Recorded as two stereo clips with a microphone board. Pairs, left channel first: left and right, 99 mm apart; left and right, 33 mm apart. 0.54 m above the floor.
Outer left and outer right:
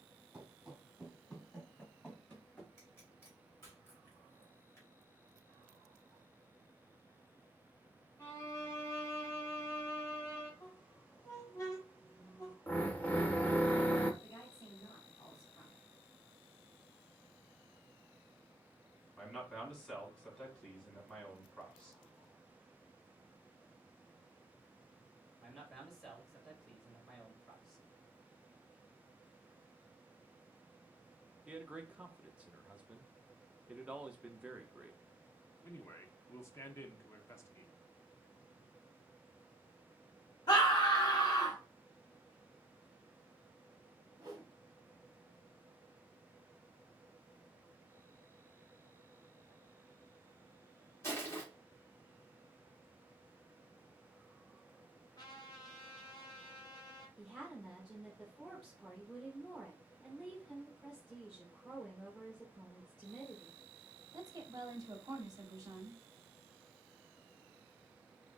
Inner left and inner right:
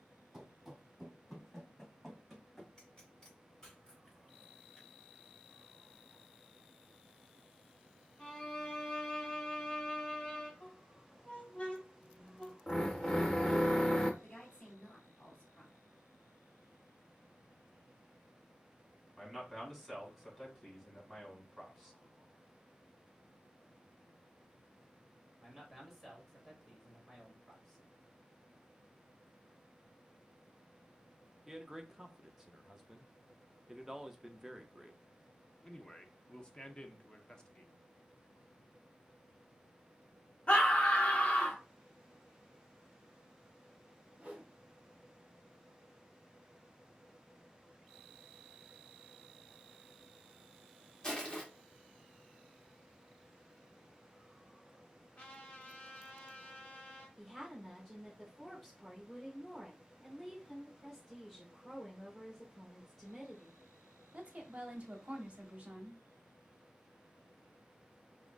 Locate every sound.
0.3 s running footsteps: 10° right (ahead or behind), 1.4 m; by 2.7 s 10° left (ahead or behind), 2.5 m
2.8 s a pop: 25° left (ahead or behind), 2 m
8.2 s a violin: 30° left (ahead or behind), 1.8 m
10.6 s a squeak: 35° left (ahead or behind), 1.6 m
12.7 s a drill: 20° left (ahead or behind), 0.7 m
14.2 s a woman speaking: 35° left (ahead or behind), 2.5 m
19.2 s a man speaking: 10° left (ahead or behind), 2.5 m
25.4 s a man speaking: centre (ahead or behind), 1.7 m
31.5 s a man speaking: 15° right (ahead or behind), 0.6 m
35.6 s a man speaking: 25° left (ahead or behind), 0.7 m
40.5 s a scream: 45° left (ahead or behind), 0.9 m
44.2 s a whoosh: 40° right (ahead or behind), 1.5 m
51.0 s crushing: 25° left (ahead or behind), 1.6 m
55.2 s a trumpet: 45° left (ahead or behind), 3 m
57.2 s a woman speaking: 5° left (ahead or behind), 1.3 m
64.1 s a woman speaking: 40° right (ahead or behind), 1.0 m